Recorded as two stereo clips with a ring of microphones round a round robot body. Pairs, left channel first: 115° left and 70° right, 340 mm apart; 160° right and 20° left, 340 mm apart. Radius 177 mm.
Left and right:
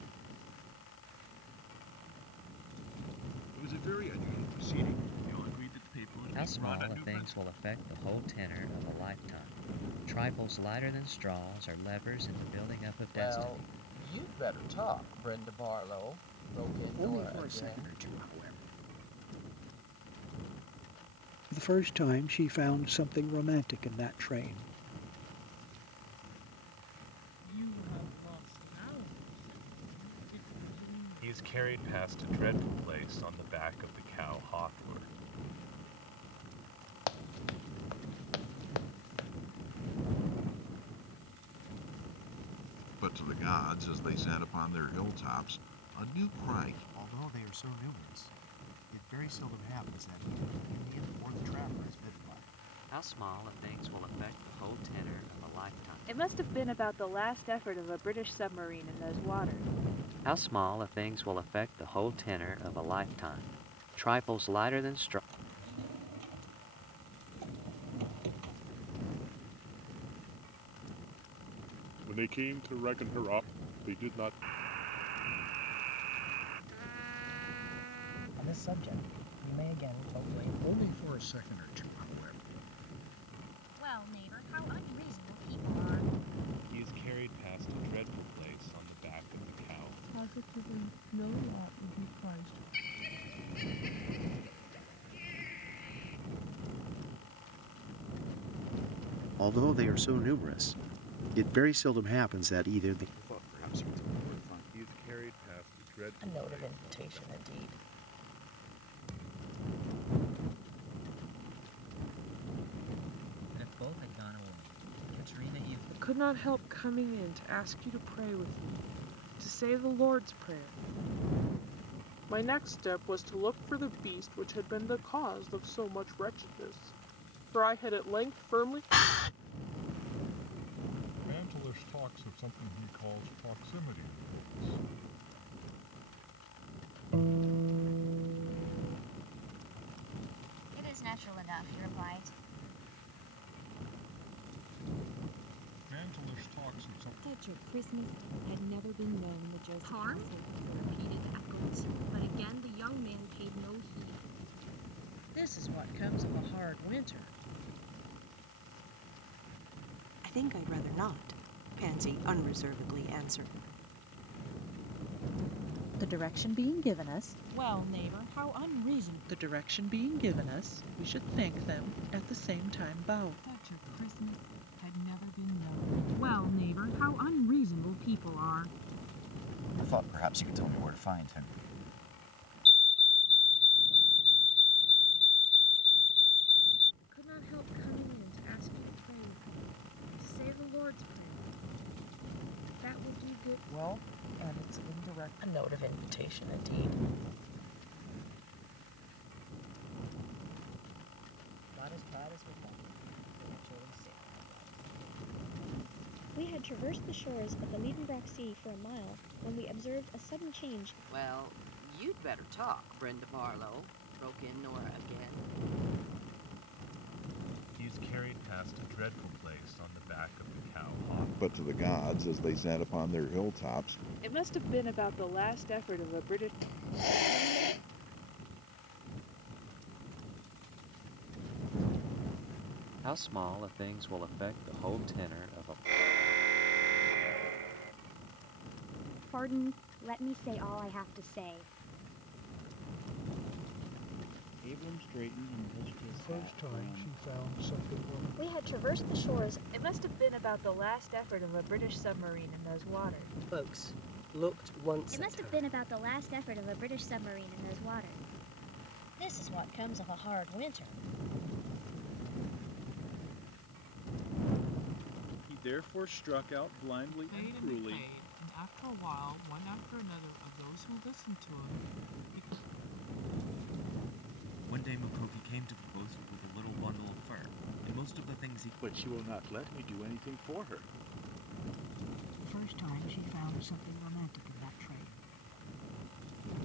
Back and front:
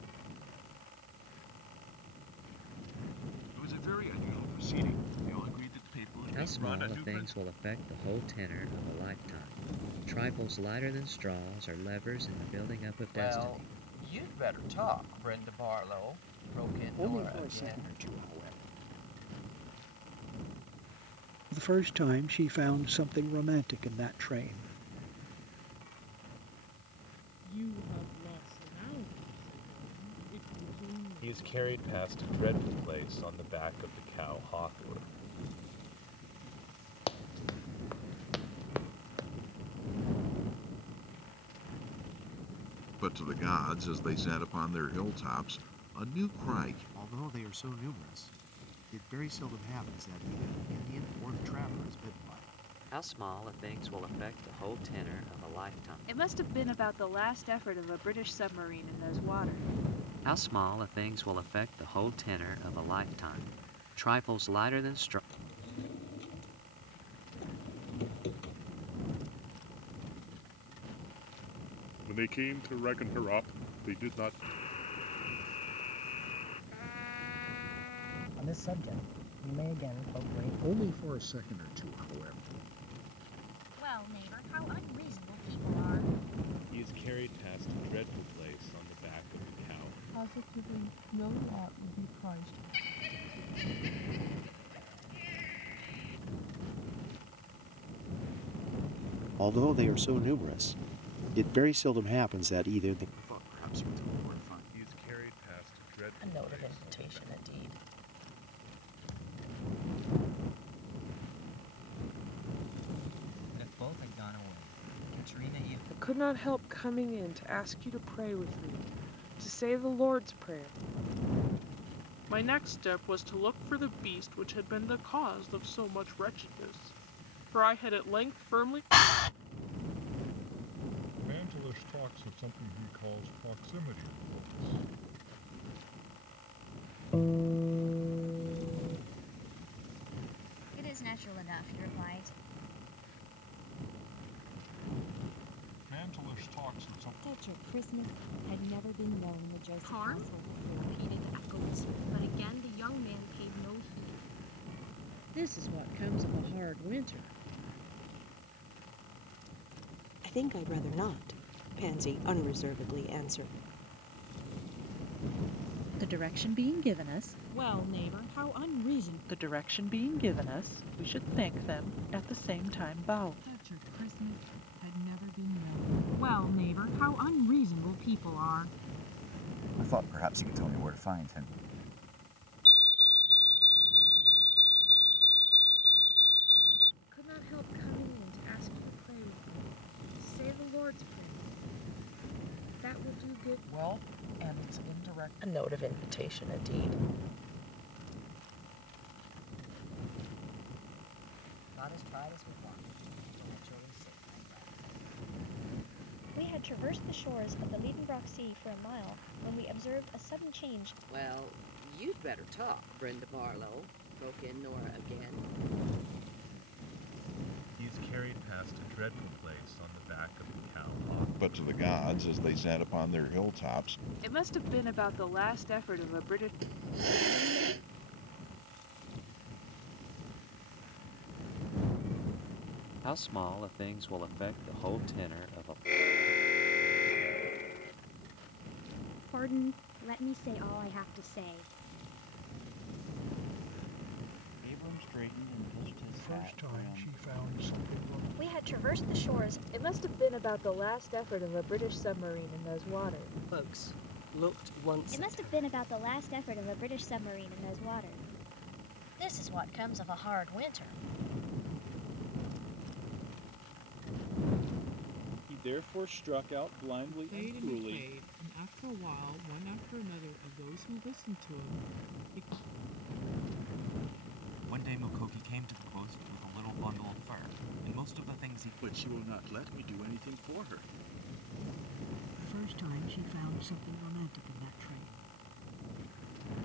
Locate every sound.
3.6 s a man speaking: 175° left; by 7.3 s 145° left
6.3 s a man speaking: 85° left
13.1 s a woman speaking: 170° right
17.0 s a man speaking: 35° right
21.5 s a man speaking: 65° left
27.4 s a woman speaking: 130° left
31.2 s a man speaking: 85° right
37.1 s running footsteps: 130° left; by 39.3 s 100° left
43.0 s a man speaking: 115° left
47.0 s a man speaking: 110° left
52.9 s a man speaking: 110° left
56.1 s a woman speaking: 165° right
60.2 s a man speaking: 15° left
65.3 s a drawer: 100° right
72.1 s a man speaking: 120° right
74.4 s a buzzer: 85° right
76.7 s a trumpet: 120° right
78.4 s a man speaking: 120° left
80.6 s a man speaking: 100° left
83.8 s a woman speaking: 160° left
86.7 s a man speaking: 105° right
90.1 s a woman speaking: 165° left
92.7 s laughter: straight behind
99.4 s a man speaking: 40° right
103.2 s a man speaking: 55° left
104.7 s a man speaking: 150° right
106.2 s a woman speaking: 155° right
109.1 s a thud: 155° right
113.5 s a man speaking: 120° right
115.9 s a woman speaking: 70° right
122.3 s a woman speaking: 170° right
128.9 s breathing: 170° left
131.3 s a man speaking: 70° left
137.1 s a guitar: 75° right
140.8 s a woman speaking: 95° right
145.9 s a man speaking: 125° right
147.2 s a woman speaking: 120° right
149.8 s a woman speaking: 115° right
155.3 s a woman speaking: 90° left
160.2 s a woman speaking: 90° right
166.0 s a woman speaking: 45° left
167.5 s a woman speaking: 105° right
169.3 s a woman speaking: 80° right
173.4 s a woman speaking: 70° left
176.2 s a woman speaking: 165° left
179.8 s a man speaking: 105° left
182.7 s a fire alarm: 125° left
187.0 s a woman speaking: 155° left
193.7 s a woman speaking: 165° right
195.4 s a woman speaking: 115° left
201.8 s a man speaking: 135° right
206.4 s a woman speaking: straight behind
211.1 s a woman speaking: 40° right
217.8 s a man speaking: 75° left
221.4 s a man speaking: 165° right
224.2 s a woman speaking: 175° left
226.6 s a hiss: 75° left
233.0 s a man speaking: 115° right
235.8 s a car horn: 90° right
239.3 s a woman speaking: 165° right
244.6 s a man speaking: straight behind
246.1 s a man speaking: 35° left
248.4 s a woman speaking: 35° left
249.7 s a woman speaking: 80° right
253.5 s a man speaking: 155° right
255.1 s a woman speaking: 100° right
259.2 s a woman speaking: 175° right
265.5 s a man speaking: 85° left
267.1 s a woman speaking: 90° left
272.5 s a snare drum: 120° right
274.7 s a man speaking: 55° left
278.8 s a man speaking: 15° left
282.4 s a man speaking: 75° left